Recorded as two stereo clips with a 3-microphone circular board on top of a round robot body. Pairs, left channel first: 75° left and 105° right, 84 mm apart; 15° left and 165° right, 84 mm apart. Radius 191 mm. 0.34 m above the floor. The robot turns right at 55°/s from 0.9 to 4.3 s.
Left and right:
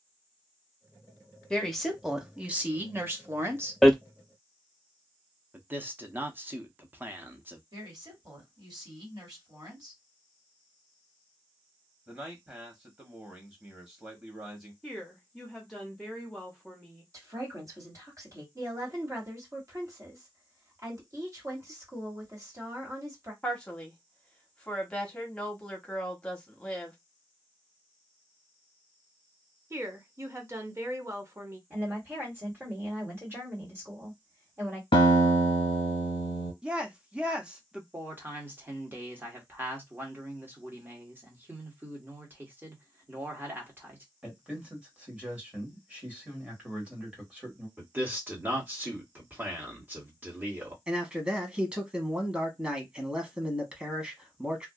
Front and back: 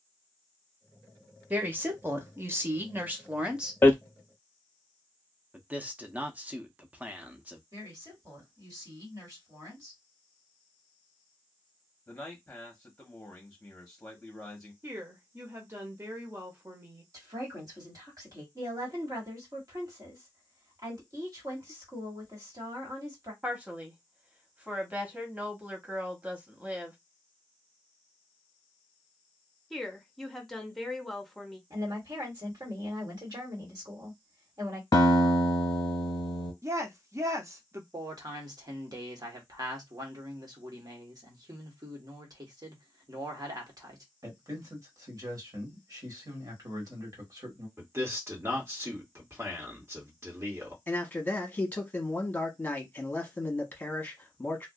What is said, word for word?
Very simple, you see, Nurse Florence. But But this did not suit the plans of Very simple, you see, Nurse Florence. The night passed at the moorings near a slightly rising. Here, you have done very well for me. Its fragrance was intoxicating. The eleven brothers were princes, and each went to school with a star on his brow. Heartily, for a better, nobler girl doesn't live. Here, you have done very well for me. And then my parents sent for me, and I went to Germany to school. And when I Yes, yes, the Four times ten days I have passed wandering this woody maze, and human food nor tasted, nor had appetite. At Vincent's suggestion, she soon afterwards undertook certain. But this did not suit the plans of Delisle. And after that he took them one dark night and left them in the parish mortuary.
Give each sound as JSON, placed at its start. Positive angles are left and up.
{"t": 1.5, "sound": "a woman speaking", "azimuth_deg": 145, "distance_m": 1.1}
{"t": 3.8, "sound": "hammering", "azimuth_deg": -10, "distance_m": 0.8}
{"t": 5.5, "sound": "a man speaking", "azimuth_deg": -125, "distance_m": 0.8}
{"t": 7.7, "sound": "a woman speaking", "azimuth_deg": -130, "distance_m": 2.0}
{"t": 12.1, "sound": "a man speaking", "azimuth_deg": -55, "distance_m": 1.2}
{"t": 14.8, "sound": "a woman speaking", "azimuth_deg": 165, "distance_m": 1.0}
{"t": 17.1, "sound": "a woman speaking", "azimuth_deg": -140, "distance_m": 2.0}
{"t": 18.6, "sound": "a woman speaking", "azimuth_deg": -140, "distance_m": 2.0}
{"t": 23.4, "sound": "a woman speaking", "azimuth_deg": 145, "distance_m": 1.3}
{"t": 29.7, "sound": "a woman speaking", "azimuth_deg": -70, "distance_m": 1.0}
{"t": 31.7, "sound": "a woman speaking", "azimuth_deg": -160, "distance_m": 1.6}
{"t": 34.9, "sound": "a guitar", "azimuth_deg": 60, "distance_m": 0.7}
{"t": 36.6, "sound": "a woman speaking", "azimuth_deg": -175, "distance_m": 0.9}
{"t": 37.9, "sound": "a man speaking", "azimuth_deg": -165, "distance_m": 1.4}
{"t": 44.2, "sound": "a man speaking", "azimuth_deg": -175, "distance_m": 1.8}
{"t": 47.8, "sound": "a man speaking", "azimuth_deg": -150, "distance_m": 1.7}
{"t": 50.9, "sound": "a man speaking", "azimuth_deg": -40, "distance_m": 1.3}